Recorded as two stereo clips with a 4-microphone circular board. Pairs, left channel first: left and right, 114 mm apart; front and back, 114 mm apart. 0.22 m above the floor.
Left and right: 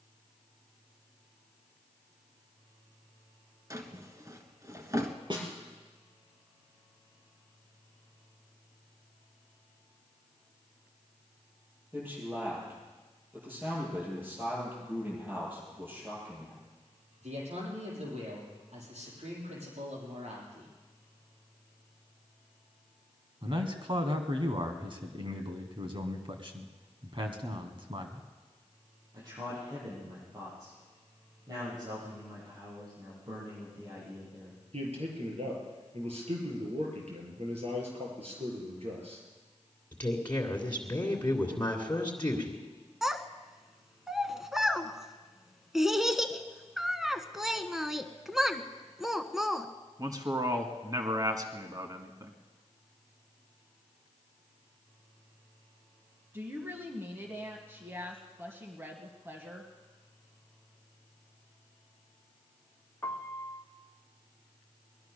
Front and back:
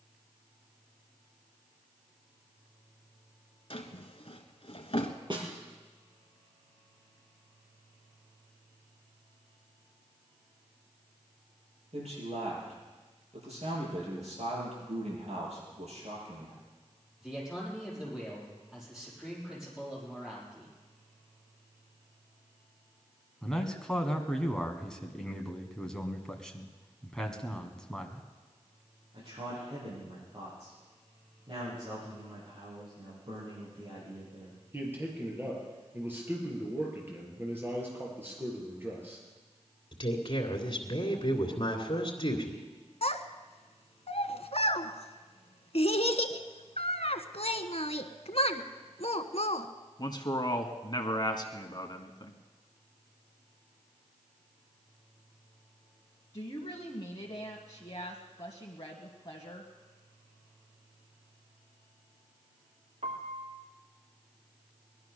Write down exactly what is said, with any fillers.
Then she laughed, but the sound of it in the silent, brooding house was shocking now. The autonomy of the will as the supreme principle of morality. "A nice clod hopper you are," he said amiably to his own reflection, and passed on, smiling. I trod heaven in my thoughts, now exulting in my powers, now burning with the idea of their... He had taken it up, and was stooping to work again, when his eyes caught the skirt of the dress. "To take care of this baby was my first duty." Oh, that's great, Molly. Come on, more, more. Once for all, never ask me about anything. "Do you really mean it, Aunt?" she asked, flushing red with pleasure.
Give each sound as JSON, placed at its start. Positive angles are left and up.
{"t": 3.7, "sound": "a drawer", "azimuth_deg": -30, "distance_m": 1.4}
{"t": 5.3, "sound": "a snare drum", "azimuth_deg": -135, "distance_m": 3.0}
{"t": 11.9, "sound": "a man speaking", "azimuth_deg": -160, "distance_m": 7.5}
{"t": 17.2, "sound": "a man speaking", "azimuth_deg": -95, "distance_m": 6.5}
{"t": 23.4, "sound": "a man speaking", "azimuth_deg": -85, "distance_m": 1.9}
{"t": 29.1, "sound": "a man speaking", "azimuth_deg": -140, "distance_m": 9.0}
{"t": 34.7, "sound": "a man speaking", "azimuth_deg": -110, "distance_m": 5.5}
{"t": 39.9, "sound": "a woman speaking", "azimuth_deg": 20, "distance_m": 2.0}
{"t": 43.0, "sound": "a child speaking", "azimuth_deg": -5, "distance_m": 1.2}
{"t": 50.0, "sound": "a man speaking", "azimuth_deg": -40, "distance_m": 1.8}
{"t": 56.3, "sound": "a woman speaking", "azimuth_deg": -35, "distance_m": 1.5}
{"t": 63.0, "sound": "a piano", "azimuth_deg": 165, "distance_m": 3.0}